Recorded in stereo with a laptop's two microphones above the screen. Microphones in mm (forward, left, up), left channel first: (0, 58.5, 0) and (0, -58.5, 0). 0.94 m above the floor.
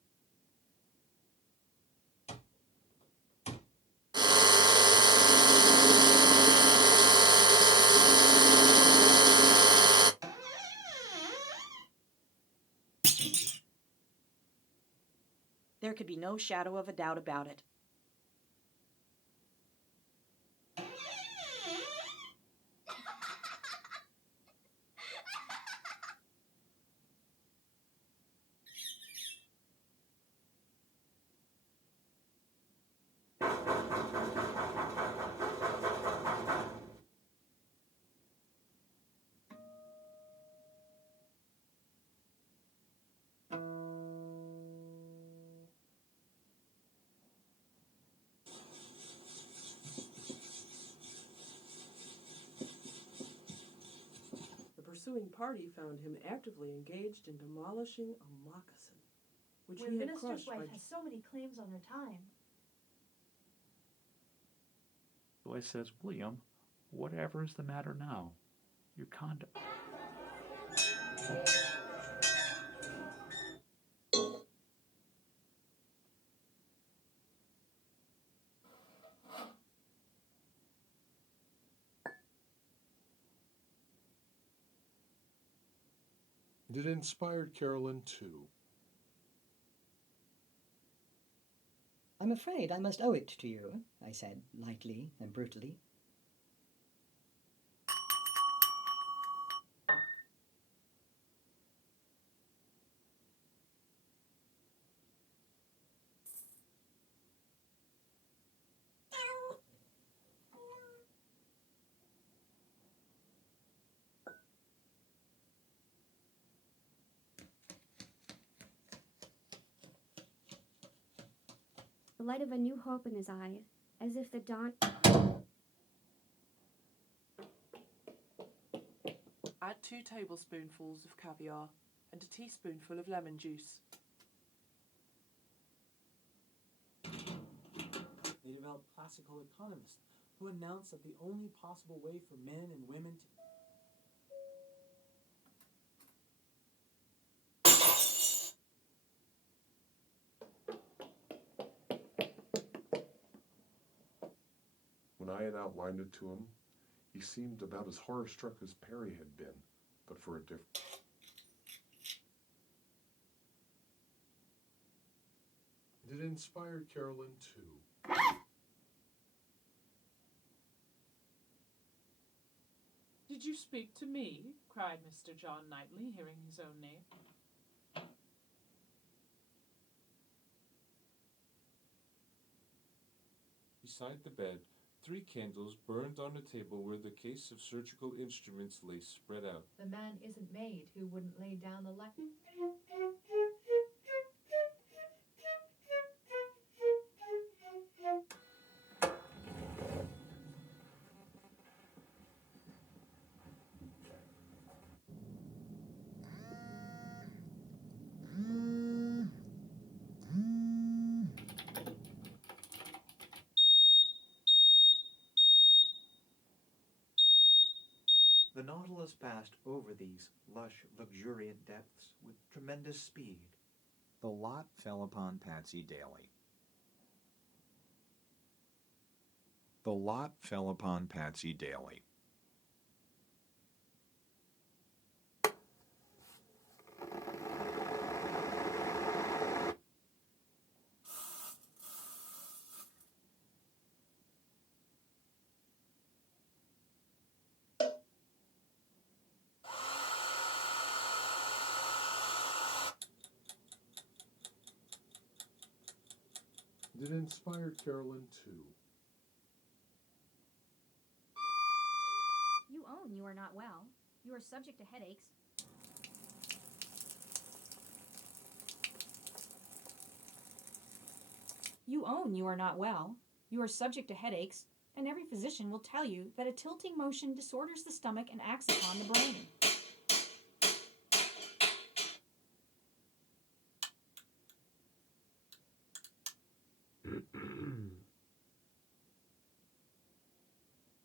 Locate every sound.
2.3 s an alarm clock: 65° left (ahead or behind), 1.3 m
4.1 s a drill: 40° right (ahead or behind), 0.8 m
10.2 s a squeak: 30° right (ahead or behind), 0.6 m
13.0 s a clunk: 70° right (ahead or behind), 0.7 m
15.8 s a man speaking: 10° right (ahead or behind), 0.9 m
20.8 s a squeak: 70° right (ahead or behind), 1.7 m
22.9 s laughter: 5° left (ahead or behind), 1.4 m
28.7 s a bird: 15° right (ahead or behind), 0.8 m
33.4 s knocking: 25° right (ahead or behind), 2.0 m
39.5 s a guitar: 5° right (ahead or behind), 3 m
43.5 s a guitar: 80° right, 1.7 m
48.5 s scissors: 50° right (ahead or behind), 1.3 m
54.8 s a woman speaking: 25° left (ahead or behind), 1.3 m
59.8 s a woman speaking: 10° left (ahead or behind), 2.5 m
65.5 s a man speaking: 10° right (ahead or behind), 0.6 m
69.5 s a bell: 20° left (ahead or behind), 1.7 m
74.1 s a cowbell: 55° right (ahead or behind), 1.1 m
78.6 s sawing: 40° left (ahead or behind), 1.0 m
82.0 s a clink: 5° right (ahead or behind), 0.7 m
86.7 s a man speaking: 65° right (ahead or behind), 0.7 m
92.2 s a man speaking: 70° right (ahead or behind), 0.8 m
97.9 s a doorbell: 25° right (ahead or behind), 0.7 m
99.9 s a piano: 80° right, 1.8 m
106.2 s a dropped coin: 20° left (ahead or behind), 0.9 m
109.1 s a cat meowing: 55° right (ahead or behind), 1.4 m
114.3 s a clink: 25° left (ahead or behind), 1.4 m
117.4 s footsteps: 25° left (ahead or behind), 0.9 m; by 122.1 s 65° right (ahead or behind), 2 m
122.2 s a woman speaking: 15° left (ahead or behind), 0.5 m
124.8 s a door slam: 45° right (ahead or behind), 1.9 m
127.4 s running footsteps: centre (ahead or behind), 1.5 m; by 129.5 s 55° right (ahead or behind), 1.8 m
129.6 s a woman speaking: 15° right (ahead or behind), 1.2 m
133.9 s crumpling: 35° right (ahead or behind), 1.6 m
137.0 s a rattle: 55° left (ahead or behind), 0.8 m
138.4 s a man speaking: 50° right (ahead or behind), 1.4 m
143.4 s a chime: 40° left (ahead or behind), 1.8 m
147.6 s breaking glass: 60° right (ahead or behind), 1.4 m
150.4 s running footsteps: 15° right (ahead or behind), 1.6 m; by 154.3 s centre (ahead or behind), 1.5 m
155.2 s a man speaking: 10° right (ahead or behind), 1.2 m
160.7 s keys jangling: 85° right, 1.0 m
166.0 s a man speaking: centre (ahead or behind), 2.5 m
168.0 s a zipper: 5° right (ahead or behind), 1.7 m
173.3 s a woman speaking: 45° right (ahead or behind), 1.8 m
177.1 s a microwave: 50° left (ahead or behind), 0.6 m
183.8 s a man speaking: 50° right (ahead or behind), 1.1 m
189.8 s a woman speaking: 10° left (ahead or behind), 2.5 m
192.2 s a flute: 75° right (ahead or behind), 2.5 m
198.3 s a sliding door: 20° right (ahead or behind), 1.4 m
205.1 s a phone buzzing: 35° right (ahead or behind), 0.5 m
211.4 s typing on a keyboard: 35° left (ahead or behind), 0.8 m
213.6 s a fire alarm: 5° right (ahead or behind), 2.5 m
218.5 s a man speaking: 20° right (ahead or behind), 1.6 m
224.2 s a man speaking: 30° right (ahead or behind), 0.6 m
229.8 s a man speaking: 5° left (ahead or behind), 0.5 m
235.4 s boiling: 25° left (ahead or behind), 0.7 m
241.0 s a splash: 10° right (ahead or behind), 2.5 m
247.8 s a cowbell: 40° left (ahead or behind), 1.4 m
249.6 s a hair dryer: 50° left (ahead or behind), 0.8 m
253.0 s ticking: 55° right (ahead or behind), 0.8 m
256.9 s a man speaking: 35° left (ahead or behind), 0.7 m
261.4 s a violin: 40° right (ahead or behind), 1.3 m
262.7 s a woman speaking: 5° right (ahead or behind), 0.9 m
265.6 s dripping: 20° right (ahead or behind), 1.0 m
271.9 s a woman speaking: 65° right (ahead or behind), 1.0 m
278.7 s hammering: 60° left (ahead or behind), 0.8 m
283.8 s a crack: 70° right (ahead or behind), 1.8 m
287.0 s throat clearing: 30° left (ahead or behind), 0.8 m